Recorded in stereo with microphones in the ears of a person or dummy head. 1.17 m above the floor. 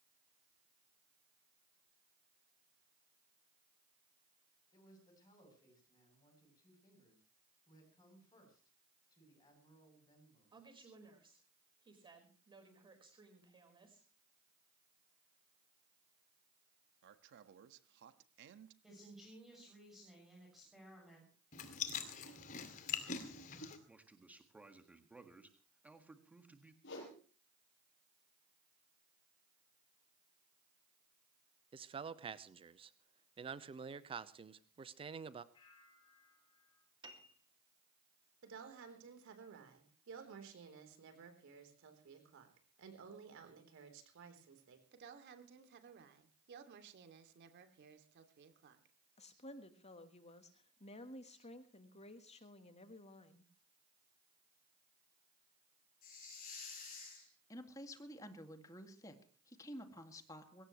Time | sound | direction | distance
4.7 | a man speaking | 20° left (ahead or behind) | 9 m
10.5 | a woman speaking | 20° right (ahead or behind) | 5 m
17.0 | a man speaking | 65° right (ahead or behind) | 1.5 m
18.8 | a woman speaking | 5° right (ahead or behind) | 7.5 m
21.5 | chewing | 40° left (ahead or behind) | 2.5 m
23.9 | a man speaking | centre (ahead or behind) | 1.9 m
26.8 | a whoosh | 65° left (ahead or behind) | 6 m
31.7 | a man speaking | 20° right (ahead or behind) | 0.9 m
35.5 | a bell | 25° left (ahead or behind) | 9.5 m
37.0 | a piano | 30° right (ahead or behind) | 2.5 m
38.4 | a woman speaking | 65° right (ahead or behind) | 4 m
44.9 | a woman speaking | 65° right (ahead or behind) | 2.5 m
49.2 | a woman speaking | 40° left (ahead or behind) | 1.5 m
56.0 | a hiss | 50° left (ahead or behind) | 6 m
57.5 | a woman speaking | 20° left (ahead or behind) | 2.5 m